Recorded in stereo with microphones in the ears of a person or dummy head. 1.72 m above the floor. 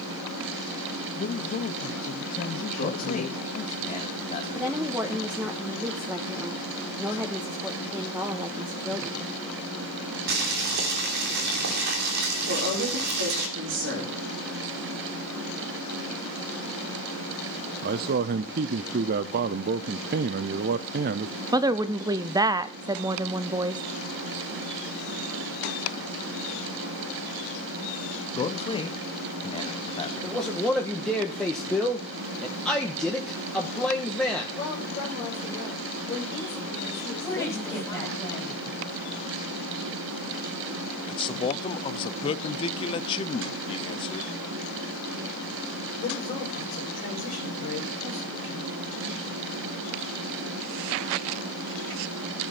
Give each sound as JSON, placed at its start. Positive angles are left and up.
{"t": 1.2, "sound": "a man speaking", "side_deg": 45, "distance_m": 1.0}
{"t": 2.8, "sound": "a man speaking", "side_deg": 45, "distance_m": 2.5}
{"t": 4.5, "sound": "a woman speaking", "side_deg": -10, "distance_m": 1.3}
{"t": 10.3, "sound": "boiling", "side_deg": -55, "distance_m": 3.0}
{"t": 12.5, "sound": "a woman speaking", "side_deg": -60, "distance_m": 5.0}
{"t": 17.8, "sound": "a man speaking", "side_deg": -50, "distance_m": 0.5}
{"t": 21.5, "sound": "a woman speaking", "side_deg": -20, "distance_m": 0.7}
{"t": 28.3, "sound": "a man speaking", "side_deg": 30, "distance_m": 1.1}
{"t": 30.2, "sound": "a man speaking", "side_deg": 5, "distance_m": 1.3}
{"t": 34.5, "sound": "a woman speaking", "side_deg": 25, "distance_m": 7.0}
{"t": 37.2, "sound": "a woman speaking", "side_deg": 15, "distance_m": 9.5}
{"t": 41.1, "sound": "a man speaking", "side_deg": 30, "distance_m": 0.8}
{"t": 46.0, "sound": "a man speaking", "side_deg": 40, "distance_m": 5.5}